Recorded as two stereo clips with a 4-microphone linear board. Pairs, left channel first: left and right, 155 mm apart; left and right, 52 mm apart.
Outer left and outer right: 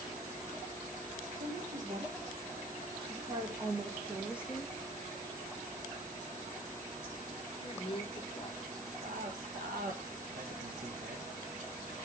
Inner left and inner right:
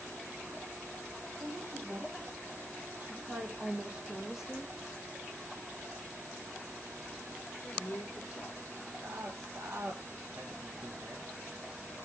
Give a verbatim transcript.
What? I cried almost carelessly. You could stop. Stop, stop. I didn't see that.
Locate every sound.
1.4 s a woman speaking: 60° right (ahead or behind), 2.5 m; by 4.7 s centre (ahead or behind), 1.6 m
7.6 s a man speaking: 35° left (ahead or behind), 0.8 m
9.0 s a man speaking: 70° right (ahead or behind), 1.2 m